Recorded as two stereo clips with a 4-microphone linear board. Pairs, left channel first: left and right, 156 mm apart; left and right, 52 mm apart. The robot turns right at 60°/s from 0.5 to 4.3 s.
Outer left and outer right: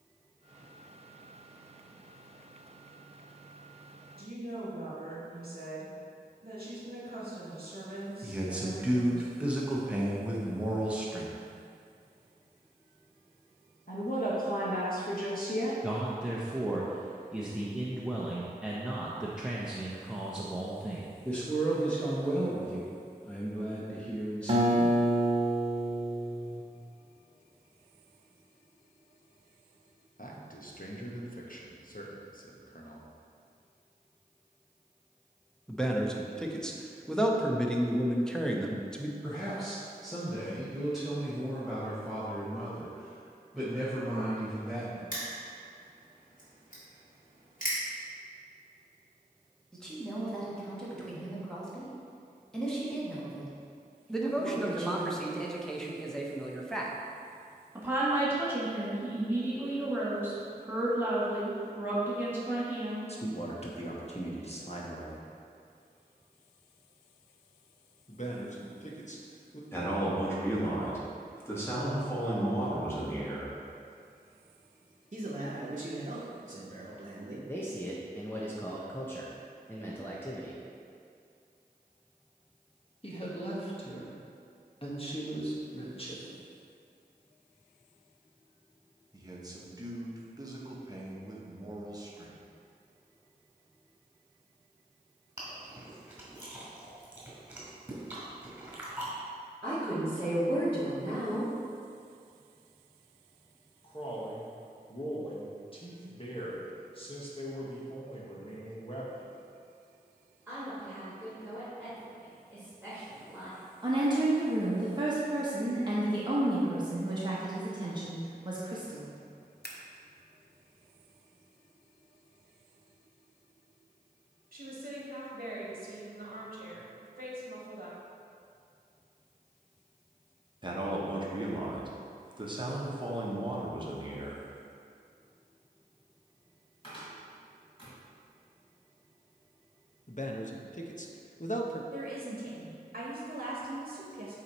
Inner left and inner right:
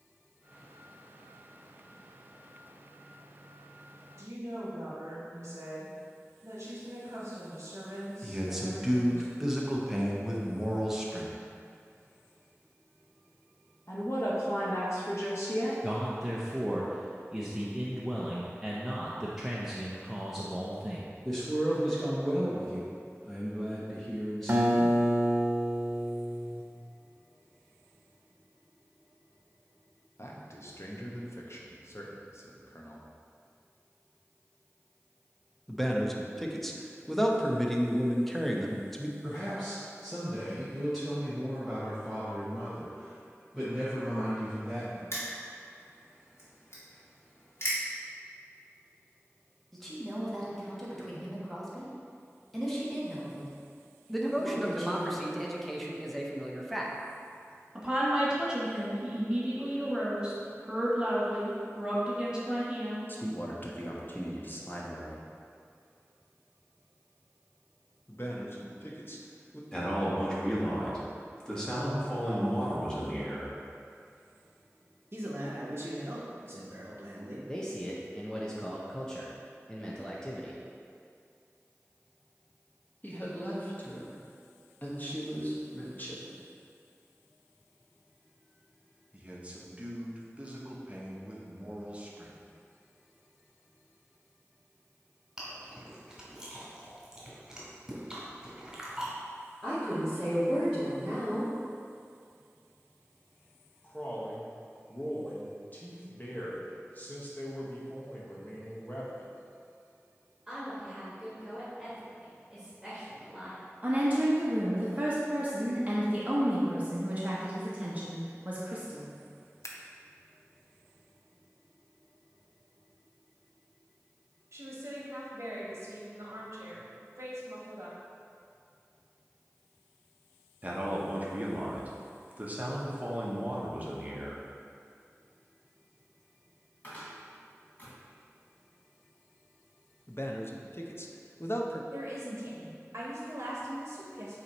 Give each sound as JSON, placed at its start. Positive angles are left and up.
{"t": 4.2, "sound": "a woman speaking", "side_deg": -70, "distance_m": 1.6}
{"t": 8.2, "sound": "a man speaking", "side_deg": -10, "distance_m": 0.9}
{"t": 13.9, "sound": "a woman speaking", "side_deg": 65, "distance_m": 1.0}
{"t": 15.8, "sound": "a man speaking", "side_deg": -5, "distance_m": 0.6}
{"t": 21.2, "sound": "a man speaking", "side_deg": 10, "distance_m": 0.8}
{"t": 24.5, "sound": "a guitar", "side_deg": -40, "distance_m": 0.7}
{"t": 30.2, "sound": "a man speaking", "side_deg": 60, "distance_m": 0.8}
{"t": 35.7, "sound": "a man speaking", "side_deg": 5, "distance_m": 0.6}
{"t": 39.2, "sound": "a man speaking", "side_deg": 0, "distance_m": 1.2}
{"t": 45.1, "sound": "crushing", "side_deg": 55, "distance_m": 1.8}
{"t": 49.7, "sound": "a woman speaking", "side_deg": 5, "distance_m": 1.4}
{"t": 54.1, "sound": "a man speaking", "side_deg": 5, "distance_m": 0.7}
{"t": 57.8, "sound": "a woman speaking", "side_deg": -10, "distance_m": 1.7}
{"t": 63.1, "sound": "a man speaking", "side_deg": 40, "distance_m": 0.9}
{"t": 68.1, "sound": "a man speaking", "side_deg": 50, "distance_m": 0.9}
{"t": 69.7, "sound": "a man speaking", "side_deg": 15, "distance_m": 1.5}
{"t": 75.1, "sound": "a man speaking", "side_deg": -45, "distance_m": 0.9}
{"t": 77.5, "sound": "a man speaking", "side_deg": 15, "distance_m": 0.6}
{"t": 83.0, "sound": "a woman speaking", "side_deg": 35, "distance_m": 1.2}
{"t": 89.1, "sound": "a man speaking", "side_deg": -25, "distance_m": 0.9}
{"t": 95.4, "sound": "chewing", "side_deg": -10, "distance_m": 1.7}
{"t": 99.6, "sound": "a woman speaking", "side_deg": -15, "distance_m": 1.7}
{"t": 103.8, "sound": "a man speaking", "side_deg": 35, "distance_m": 1.2}
{"t": 110.5, "sound": "a woman speaking", "side_deg": 10, "distance_m": 2.0}
{"t": 113.8, "sound": "a woman speaking", "side_deg": -25, "distance_m": 0.8}
{"t": 119.6, "sound": "scissors", "side_deg": 75, "distance_m": 0.7}
{"t": 124.5, "sound": "a woman speaking", "side_deg": -60, "distance_m": 1.5}
{"t": 130.6, "sound": "a man speaking", "side_deg": -30, "distance_m": 0.9}
{"t": 136.8, "sound": "a cupboard door", "side_deg": 35, "distance_m": 2.0}
{"t": 140.1, "sound": "a man speaking", "side_deg": 50, "distance_m": 0.6}
{"t": 141.9, "sound": "a woman speaking", "side_deg": -70, "distance_m": 1.0}